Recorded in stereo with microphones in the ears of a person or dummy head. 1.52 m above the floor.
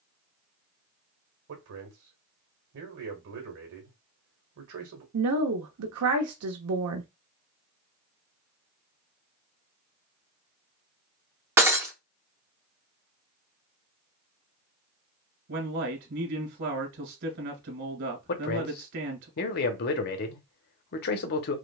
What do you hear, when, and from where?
1.5 s a man speaking: 75° right (ahead or behind), 1.6 m
5.1 s a woman speaking: 80° right, 0.7 m
11.6 s breaking glass: 15° right (ahead or behind), 0.7 m
15.5 s a man speaking: 60° right (ahead or behind), 2 m
18.3 s a man speaking: 55° left (ahead or behind), 0.9 m